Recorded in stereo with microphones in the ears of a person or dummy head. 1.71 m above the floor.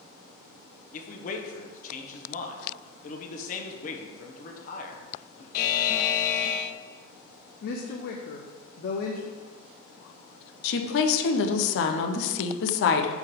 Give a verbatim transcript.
If we wait for him to change his mind, it'll be the same as waiting for him to retire. Mister Wicker, though injured. She placed her little son on the seat beside her.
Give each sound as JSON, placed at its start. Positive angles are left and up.
{"t": 0.9, "sound": "a man speaking", "side_deg": 50, "distance_m": 1.1}
{"t": 5.5, "sound": "a buzzer", "side_deg": 55, "distance_m": 0.5}
{"t": 7.6, "sound": "a woman speaking", "side_deg": 55, "distance_m": 0.7}
{"t": 10.6, "sound": "a woman speaking", "side_deg": 70, "distance_m": 0.7}